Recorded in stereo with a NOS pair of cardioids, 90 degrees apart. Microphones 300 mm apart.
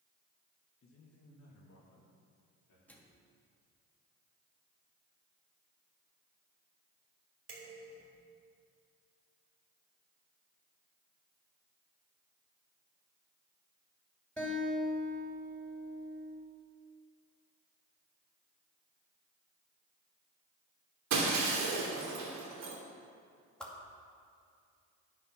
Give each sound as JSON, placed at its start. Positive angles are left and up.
{"t": 0.8, "sound": "a man speaking", "azimuth_deg": 45, "distance_m": 1.7}
{"t": 2.9, "sound": "a microwave", "azimuth_deg": 5, "distance_m": 1.8}
{"t": 7.5, "sound": "dishes clattering", "azimuth_deg": -50, "distance_m": 2.5}
{"t": 14.4, "sound": "a guitar", "azimuth_deg": 5, "distance_m": 4.5}
{"t": 21.1, "sound": "breaking glass", "azimuth_deg": -65, "distance_m": 2.5}
{"t": 23.6, "sound": "a whoosh", "azimuth_deg": 5, "distance_m": 2.5}